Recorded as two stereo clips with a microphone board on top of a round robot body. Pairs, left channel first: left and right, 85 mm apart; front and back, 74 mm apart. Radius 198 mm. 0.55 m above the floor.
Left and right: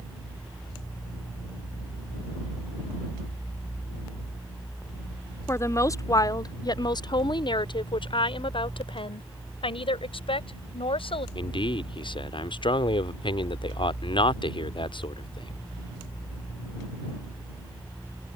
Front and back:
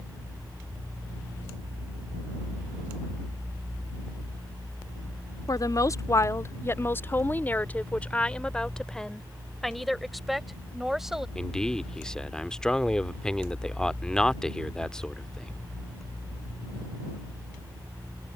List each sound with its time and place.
5.5 s a woman speaking: 35° left; by 11.2 s 95° left
11.3 s a man speaking: 80° left